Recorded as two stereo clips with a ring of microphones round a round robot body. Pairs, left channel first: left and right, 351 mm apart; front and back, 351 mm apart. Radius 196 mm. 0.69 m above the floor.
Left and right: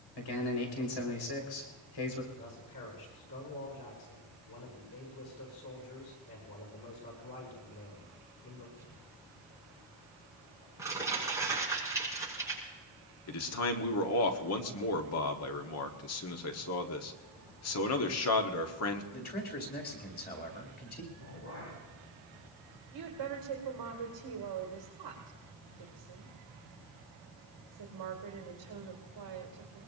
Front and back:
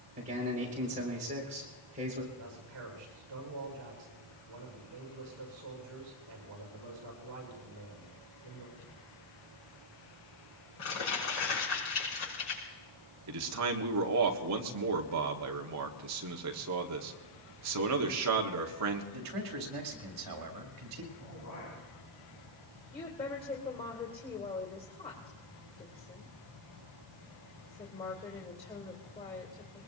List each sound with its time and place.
0.2 s a man speaking: 110° left, 4.5 m
2.3 s a man speaking: 130° left, 7.5 m
8.8 s crumpling: 10° right, 6.5 m
13.3 s a man speaking: 135° left, 1.3 m
19.1 s a man speaking: 155° left, 3 m
21.1 s a man speaking: 40° left, 10 m
22.9 s a woman speaking: 65° right, 2.5 m